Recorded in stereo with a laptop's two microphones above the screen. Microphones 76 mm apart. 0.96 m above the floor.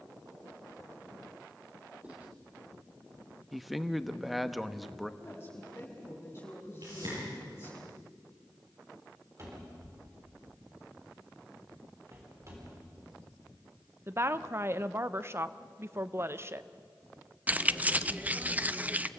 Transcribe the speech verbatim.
He fingered the badge on his breast. Let's be thankful that you're preserving us. The battle cry in a barber shop before blood is shed.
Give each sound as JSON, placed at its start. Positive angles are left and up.
{"t": 2.0, "sound": "writing", "side_deg": -20, "distance_m": 3.0}
{"t": 3.5, "sound": "a man speaking", "side_deg": 0, "distance_m": 1.0}
{"t": 5.2, "sound": "a woman speaking", "side_deg": 30, "distance_m": 7.0}
{"t": 6.8, "sound": "a whoosh", "side_deg": -65, "distance_m": 10.0}
{"t": 9.4, "sound": "a cupboard door", "side_deg": -40, "distance_m": 3.5}
{"t": 14.1, "sound": "a woman speaking", "side_deg": -35, "distance_m": 0.6}
{"t": 17.5, "sound": "keys jangling", "side_deg": -20, "distance_m": 0.6}